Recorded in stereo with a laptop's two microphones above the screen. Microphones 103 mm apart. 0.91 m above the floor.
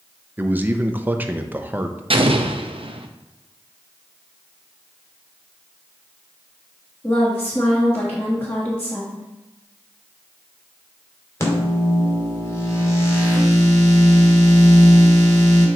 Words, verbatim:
It was even clutching at the heart. Love smiled like an unclouded sun.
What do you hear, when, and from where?
0.4 s a man speaking: 15° right (ahead or behind), 0.6 m
2.1 s an explosion: 60° right (ahead or behind), 0.6 m
7.0 s a woman speaking: 20° left (ahead or behind), 1.4 m
11.4 s a microwave: 30° left (ahead or behind), 2.5 m